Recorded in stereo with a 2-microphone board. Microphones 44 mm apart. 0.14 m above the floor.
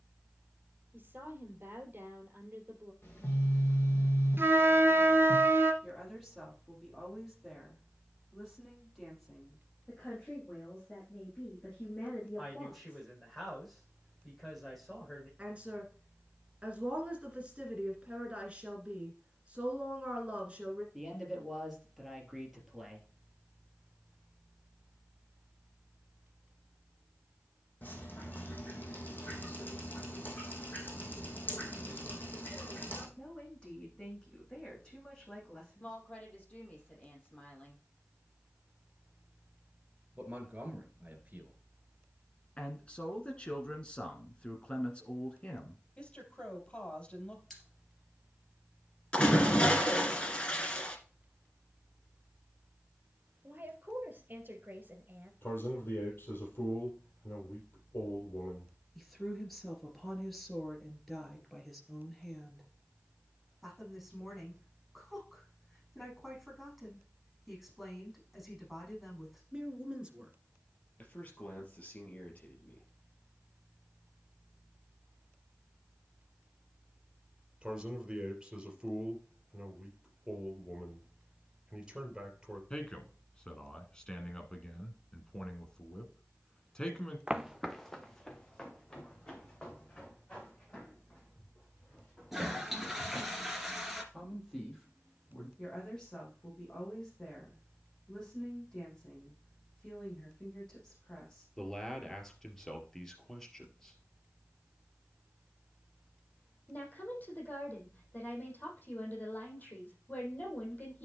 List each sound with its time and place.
0.9 s a woman speaking: 55° right (ahead or behind), 2.5 m
3.0 s a phone buzzing: 45° left (ahead or behind), 2.5 m
4.4 s a flute: 60° right (ahead or behind), 1.0 m
5.8 s a woman speaking: 5° left (ahead or behind), 4.5 m
9.9 s a woman speaking: 20° left (ahead or behind), 7.5 m
12.4 s a woman speaking: 5° left (ahead or behind), 6 m
15.4 s a woman speaking: 25° right (ahead or behind), 2 m
20.9 s a man speaking: centre (ahead or behind), 3.5 m
27.8 s dripping: 40° left (ahead or behind), 3 m
33.2 s a woman speaking: 20° left (ahead or behind), 7.5 m
35.8 s a woman speaking: 25° left (ahead or behind), 4.5 m
40.1 s a man speaking: 35° right (ahead or behind), 2.5 m
42.6 s a man speaking: 25° left (ahead or behind), 1.6 m
46.0 s a woman speaking: 25° left (ahead or behind), 3 m
47.5 s a pop: 5° left (ahead or behind), 3 m
49.1 s a splash: 25° left (ahead or behind), 2 m
53.4 s a woman speaking: 50° right (ahead or behind), 2 m
55.4 s a man speaking: 45° left (ahead or behind), 3.5 m
59.0 s a woman speaking: centre (ahead or behind), 2.5 m
63.6 s a woman speaking: centre (ahead or behind), 5.5 m
69.5 s a woman speaking: 20° right (ahead or behind), 1.8 m
71.0 s a man speaking: 35° left (ahead or behind), 3 m
77.6 s a man speaking: 15° right (ahead or behind), 3.5 m
82.7 s a man speaking: 20° left (ahead or behind), 1.5 m
87.3 s footsteps: 20° right (ahead or behind), 0.6 m; by 93.3 s 25° left (ahead or behind), 9.5 m
92.3 s a toilet flushing: 5° right (ahead or behind), 1.9 m
94.1 s a man speaking: 10° left (ahead or behind), 5 m
95.6 s a woman speaking: 15° left (ahead or behind), 5 m
101.6 s a man speaking: 10° left (ahead or behind), 2 m
106.7 s a woman speaking: 40° left (ahead or behind), 4.5 m